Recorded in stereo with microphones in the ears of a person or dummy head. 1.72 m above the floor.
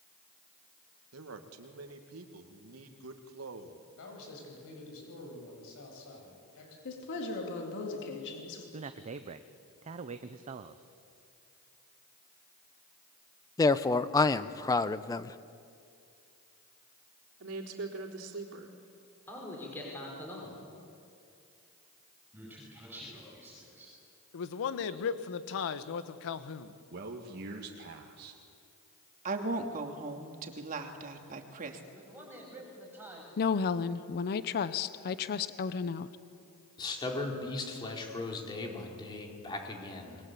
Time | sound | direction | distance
1.1 | a man speaking | 85° right | 2.5 m
4.0 | a man speaking | 70° left (ahead or behind) | 9 m
6.8 | a woman speaking | 55° left (ahead or behind) | 3.5 m
8.7 | a man speaking | 40° right (ahead or behind) | 0.9 m
13.6 | a man speaking | 10° left (ahead or behind) | 0.9 m
17.4 | a woman speaking | 80° right | 3.5 m
19.3 | a man speaking | 5° left (ahead or behind) | 5.5 m
22.3 | a man speaking | 20° right (ahead or behind) | 9.5 m
24.3 | a man speaking | 65° left (ahead or behind) | 1.3 m
26.9 | a man speaking | 60° right (ahead or behind) | 2 m
29.2 | a woman speaking | 50° right (ahead or behind) | 3 m
31.9 | a man speaking | 10° right (ahead or behind) | 8.5 m
33.4 | a woman speaking | 45° left (ahead or behind) | 0.9 m
36.8 | a man speaking | 20° left (ahead or behind) | 4.5 m